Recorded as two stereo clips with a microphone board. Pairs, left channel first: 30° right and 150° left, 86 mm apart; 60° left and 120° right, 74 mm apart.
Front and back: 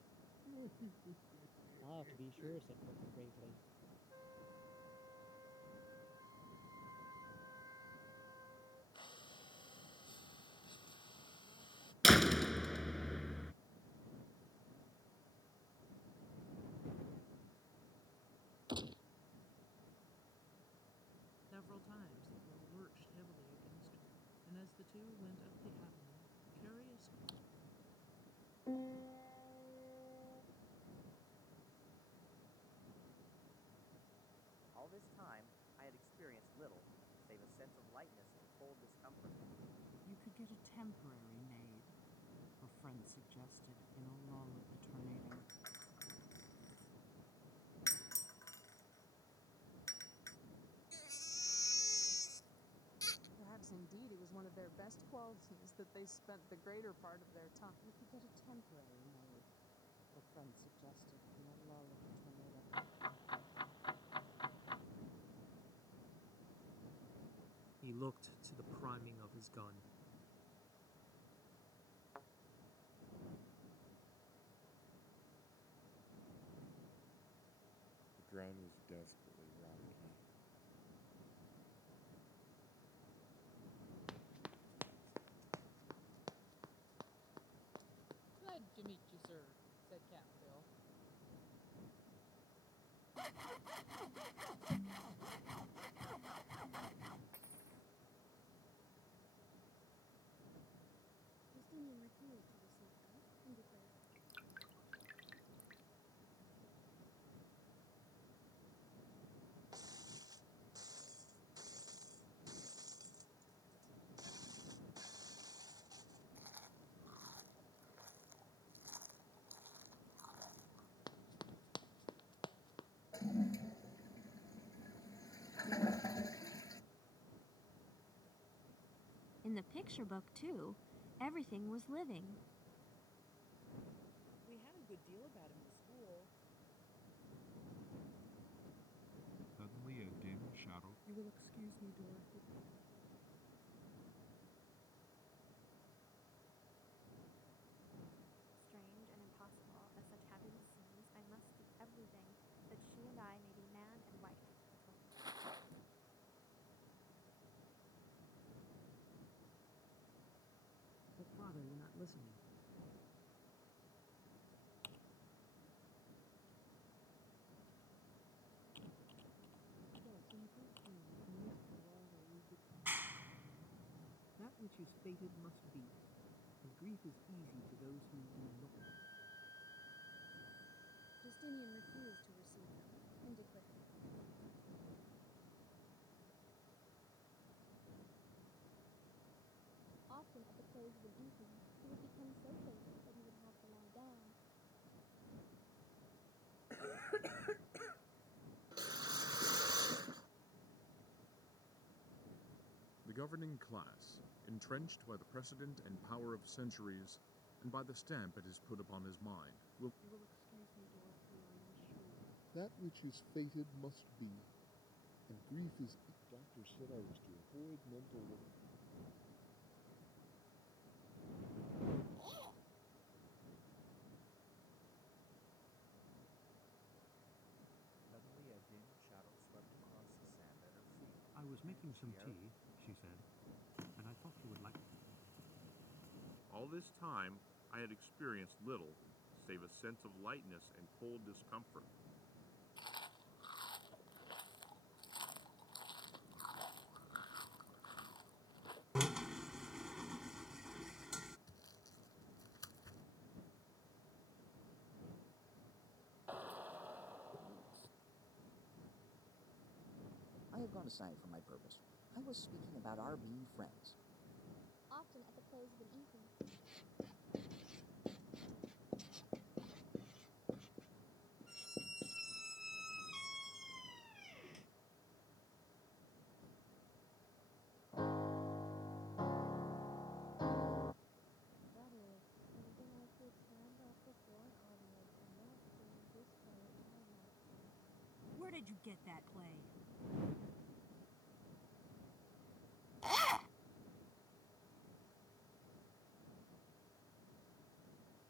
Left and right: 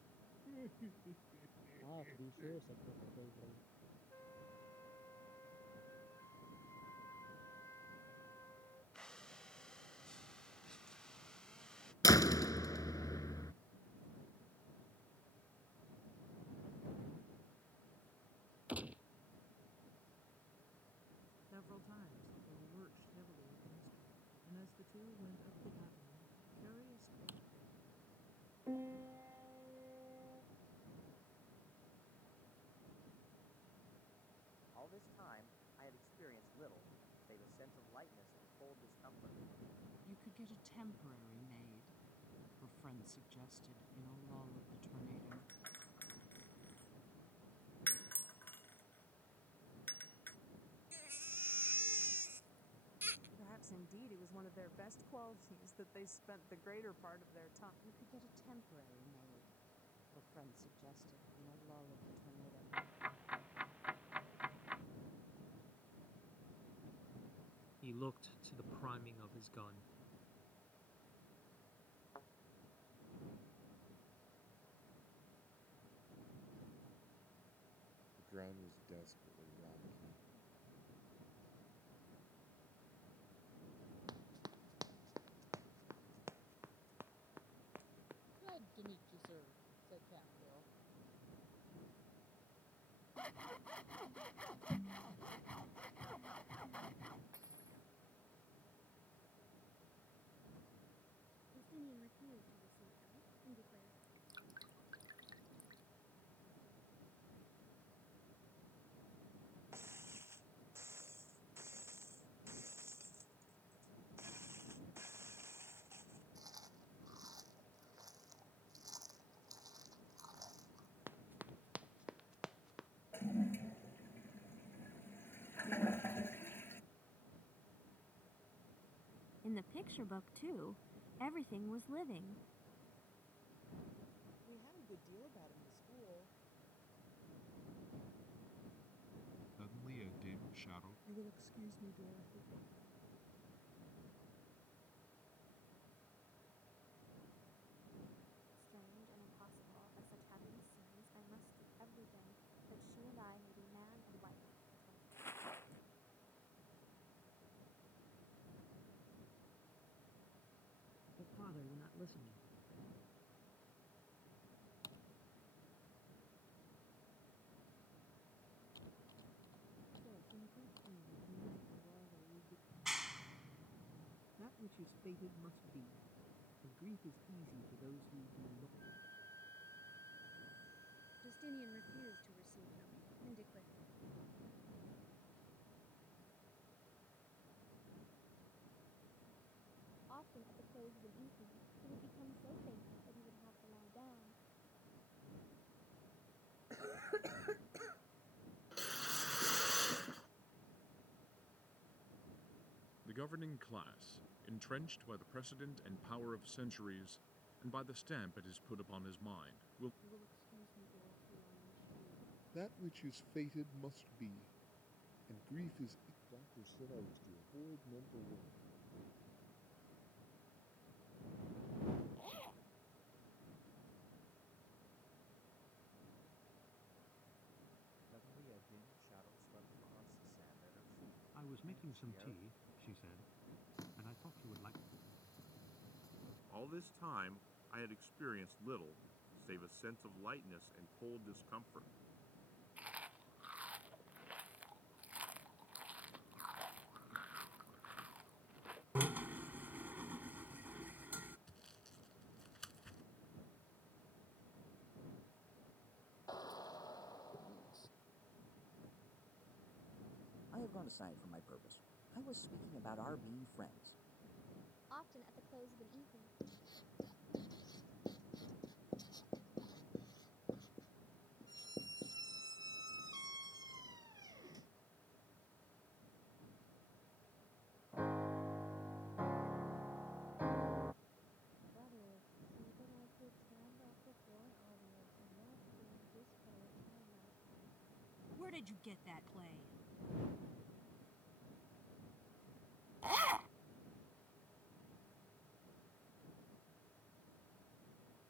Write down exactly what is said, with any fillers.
Ah, be sure, said Mister Crinkle. Several times the girl lurched heavily against her, and as the two went up the avenue, curious All this time, I had experienced little, save a sense of lightness and cold discomfort. You could get a temporary maid, her friend suggested in a lull of the tornado. Perhaps indeed it was one of their best qualities that they spent the greater part of their time. You could get a temporary maid, her friend suggested in a lull of the tornado. He looked to the priming of his gun. The ground was desperately rocky. Glad to meet you, sir, said Captain Bill. Justinian refused to receive them and declared, in the picture book, too, everything was living. We had a good deal about him in school. Suddenly, a dim shadow. You will excuse me, Dorothy. Strange and impossible as such happiness seems, I must do everything that she and I may be man and wife. But Father, you're not listening. That which is fated must be, and grief is easy to those who do not. Justinian refused to receive them and declared, often at the close of an evening, he would become so faint that he would have to lie down. The governing class, entrenched by the precedent and power of centuries, and by the stamp it has put upon his mind, will... You will excuse me, Dorothy, I am sure. That which is fated must be, and grief is... The doctor said I was to avoid mental work. Suddenly a dim shadow swept across the sand at her feet. I was making some tea, she said, and I thought you would like... All this time, I had experienced little, save a sense of lightness and cold discomfort. I have gone aside from my purpose. I was speaking about our being friends. Often at the close of an evening. Brother, something I could stand up before an audience and not seem discouraged my nonsense. Where did you get that play?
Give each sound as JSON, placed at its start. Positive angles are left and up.
{"t": 0.5, "sound": "laughter", "azimuth_deg": 140}
{"t": 1.8, "sound": "a man speaking", "azimuth_deg": 65}
{"t": 4.1, "sound": "a flute", "azimuth_deg": 110}
{"t": 8.9, "sound": "breathing", "azimuth_deg": -20}
{"t": 12.0, "sound": "a door slam", "azimuth_deg": 55}
{"t": 18.7, "sound": "a gunshot", "azimuth_deg": 170}
{"t": 21.5, "sound": "a woman speaking", "azimuth_deg": -120}
{"t": 27.3, "sound": "typing on a keyboard", "azimuth_deg": 180}
{"t": 28.7, "sound": "a piano", "azimuth_deg": -70}
{"t": 34.7, "sound": "a man speaking", "azimuth_deg": 95}
{"t": 40.0, "sound": "a woman speaking", "azimuth_deg": -10}
{"t": 45.3, "sound": "a doorbell", "azimuth_deg": 10}
{"t": 50.9, "sound": "a baby crying", "azimuth_deg": -65}
{"t": 53.4, "sound": "a woman speaking", "azimuth_deg": 5}
{"t": 57.8, "sound": "a woman speaking", "azimuth_deg": -20}
{"t": 62.7, "sound": "ticking", "azimuth_deg": -50}
{"t": 67.8, "sound": "a man speaking", "azimuth_deg": 125}
{"t": 72.2, "sound": "a thud", "azimuth_deg": 60}
{"t": 78.2, "sound": "a man speaking", "azimuth_deg": -90}
{"t": 84.1, "sound": "running footsteps", "azimuth_deg": -125}
{"t": 88.4, "sound": "a woman speaking", "azimuth_deg": -115}
{"t": 93.2, "sound": "scissors", "azimuth_deg": 65}
{"t": 97.3, "sound": "cutlery clinking", "azimuth_deg": -155}
{"t": 101.5, "sound": "a woman speaking", "azimuth_deg": 180}
{"t": 104.0, "sound": "dripping", "azimuth_deg": -135}
{"t": 109.7, "sound": "breaking glass", "azimuth_deg": -170}
{"t": 116.3, "sound": "chewing", "azimuth_deg": -145}
{"t": 121.1, "sound": "running footsteps", "azimuth_deg": -65}
{"t": 123.1, "sound": "a toilet flushing", "azimuth_deg": 5}
{"t": 129.4, "sound": "a woman speaking", "azimuth_deg": 40}
{"t": 134.4, "sound": "a woman speaking", "azimuth_deg": 30}
{"t": 139.6, "sound": "a man speaking", "azimuth_deg": 135}
{"t": 141.1, "sound": "a woman speaking", "azimuth_deg": -150}
{"t": 148.6, "sound": "a woman speaking", "azimuth_deg": -140}
{"t": 155.1, "sound": "crumpling", "azimuth_deg": 110}
{"t": 161.2, "sound": "a man speaking", "azimuth_deg": 0}
{"t": 164.8, "sound": "typing on a keyboard", "azimuth_deg": 35}
{"t": 170.0, "sound": "a woman speaking", "azimuth_deg": 115}
{"t": 172.7, "sound": "a clap", "azimuth_deg": 165}
{"t": 174.4, "sound": "a man speaking", "azimuth_deg": -85}
{"t": 178.8, "sound": "a flute", "azimuth_deg": 15}
{"t": 181.2, "sound": "a woman speaking", "azimuth_deg": -15}
{"t": 190.1, "sound": "a woman speaking", "azimuth_deg": 125}
{"t": 196.7, "sound": "a cough", "azimuth_deg": -85}
{"t": 198.7, "sound": "a whoosh", "azimuth_deg": 150}
{"t": 203.1, "sound": "a man speaking", "azimuth_deg": -15}
{"t": 210.0, "sound": "a woman speaking", "azimuth_deg": 45}
{"t": 212.5, "sound": "a man speaking", "azimuth_deg": -30}
{"t": 216.2, "sound": "a man speaking", "azimuth_deg": 45}
{"t": 222.2, "sound": "a zipper", "azimuth_deg": 130}
{"t": 228.1, "sound": "a man speaking", "azimuth_deg": -155}
{"t": 231.3, "sound": "a man speaking", "azimuth_deg": 110}
{"t": 233.7, "sound": "a running tap", "azimuth_deg": 90}
{"t": 236.5, "sound": "a man speaking", "azimuth_deg": -155}
{"t": 242.8, "sound": "chewing", "azimuth_deg": -50}
{"t": 248.9, "sound": "a drill", "azimuth_deg": -135}
{"t": 251.5, "sound": "sawing", "azimuth_deg": -20}
{"t": 256.3, "sound": "a drill", "azimuth_deg": 80}
{"t": 260.5, "sound": "a man speaking", "azimuth_deg": 110}
{"t": 264.9, "sound": "a woman speaking", "azimuth_deg": 155}
{"t": 266.4, "sound": "writing", "azimuth_deg": 70}
{"t": 271.5, "sound": "a squeak", "azimuth_deg": -125}
{"t": 277.9, "sound": "a piano", "azimuth_deg": -55}
{"t": 281.7, "sound": "a woman speaking", "azimuth_deg": -75}
{"t": 288.4, "sound": "a woman speaking", "azimuth_deg": 160}
{"t": 293.0, "sound": "a zipper", "azimuth_deg": -110}